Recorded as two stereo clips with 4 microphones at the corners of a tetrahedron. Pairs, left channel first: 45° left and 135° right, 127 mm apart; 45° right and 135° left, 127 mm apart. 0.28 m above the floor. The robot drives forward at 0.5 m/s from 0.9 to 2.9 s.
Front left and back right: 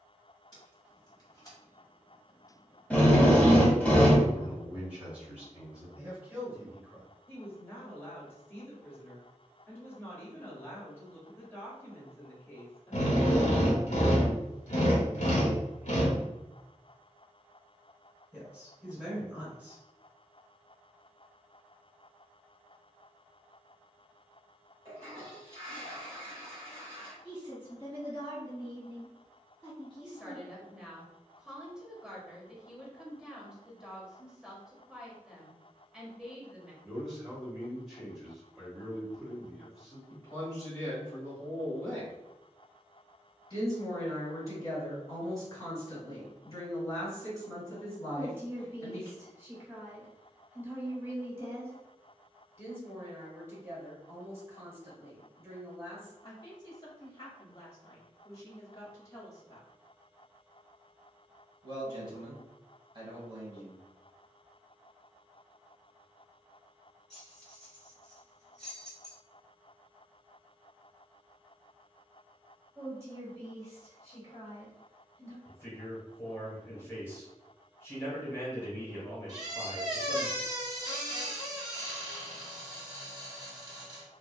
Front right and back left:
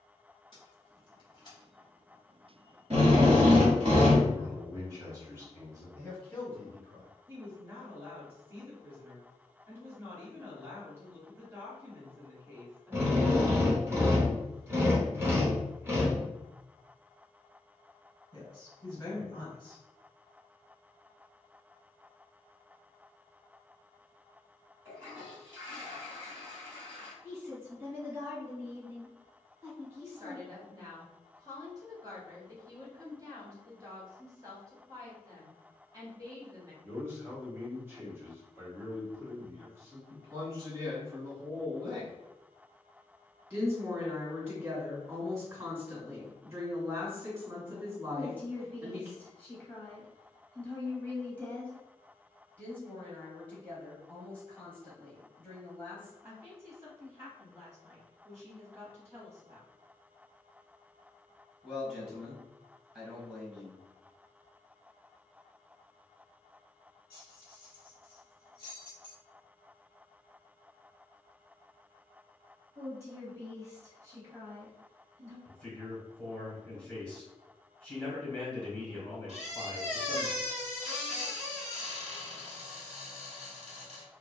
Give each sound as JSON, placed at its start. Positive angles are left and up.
{"t": 0.5, "sound": "tape being pulled", "azimuth_deg": -5, "distance_m": 1.2}
{"t": 2.9, "sound": "a drill", "azimuth_deg": 125, "distance_m": 0.9}
{"t": 4.3, "sound": "a man speaking", "azimuth_deg": 150, "distance_m": 1.5}
{"t": 6.0, "sound": "a man speaking", "azimuth_deg": -85, "distance_m": 1.1}
{"t": 7.3, "sound": "a woman speaking", "azimuth_deg": 95, "distance_m": 1.3}
{"t": 12.9, "sound": "a drill", "azimuth_deg": 70, "distance_m": 0.7}
{"t": 18.3, "sound": "a woman speaking", "azimuth_deg": -65, "distance_m": 1.3}
{"t": 24.9, "sound": "a toilet flushing", "azimuth_deg": 180, "distance_m": 1.9}
{"t": 27.2, "sound": "a woman speaking", "azimuth_deg": 75, "distance_m": 1.3}
{"t": 30.0, "sound": "a woman speaking", "azimuth_deg": 145, "distance_m": 1.0}
{"t": 36.8, "sound": "a man speaking", "azimuth_deg": 145, "distance_m": 1.1}
{"t": 40.1, "sound": "a man speaking", "azimuth_deg": 95, "distance_m": 1.3}
{"t": 43.5, "sound": "a woman speaking", "azimuth_deg": 90, "distance_m": 1.9}
{"t": 48.1, "sound": "a woman speaking", "azimuth_deg": -95, "distance_m": 0.9}
{"t": 52.6, "sound": "a woman speaking", "azimuth_deg": -105, "distance_m": 1.1}
{"t": 56.2, "sound": "a woman speaking", "azimuth_deg": 80, "distance_m": 1.2}
{"t": 61.6, "sound": "a man speaking", "azimuth_deg": -145, "distance_m": 1.3}
{"t": 67.1, "sound": "keys jangling", "azimuth_deg": 130, "distance_m": 1.2}
{"t": 72.8, "sound": "a woman speaking", "azimuth_deg": 175, "distance_m": 1.5}
{"t": 75.5, "sound": "a man speaking", "azimuth_deg": 20, "distance_m": 1.1}
{"t": 79.3, "sound": "a squeak", "azimuth_deg": 170, "distance_m": 1.3}